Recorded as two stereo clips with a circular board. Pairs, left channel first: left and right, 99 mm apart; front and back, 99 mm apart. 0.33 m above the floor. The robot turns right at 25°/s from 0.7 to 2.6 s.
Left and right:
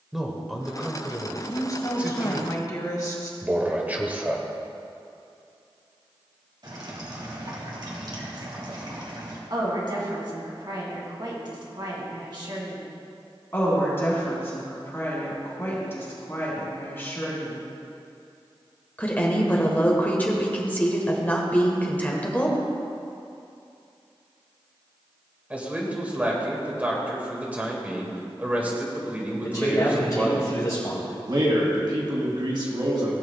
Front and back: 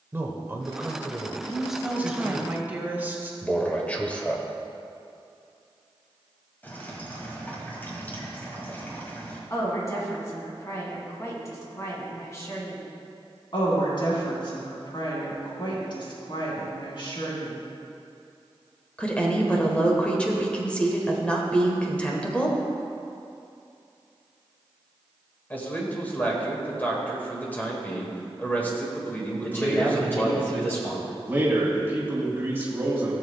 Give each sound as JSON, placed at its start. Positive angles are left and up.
{"t": 0.1, "sound": "a man speaking", "azimuth_deg": -175, "distance_m": 1.1}
{"t": 1.5, "sound": "a woman speaking", "azimuth_deg": 90, "distance_m": 1.7}
{"t": 3.4, "sound": "a man speaking", "azimuth_deg": -50, "distance_m": 1.1}
{"t": 6.6, "sound": "dripping", "azimuth_deg": -65, "distance_m": 1.6}
{"t": 9.5, "sound": "a woman speaking", "azimuth_deg": -55, "distance_m": 2.5}
{"t": 13.5, "sound": "a woman speaking", "azimuth_deg": 25, "distance_m": 3.0}
{"t": 19.0, "sound": "a woman speaking", "azimuth_deg": 55, "distance_m": 1.2}
{"t": 25.5, "sound": "a man speaking", "azimuth_deg": -40, "distance_m": 1.5}
{"t": 29.4, "sound": "a man speaking", "azimuth_deg": 55, "distance_m": 1.8}
{"t": 31.3, "sound": "a man speaking", "azimuth_deg": -115, "distance_m": 2.0}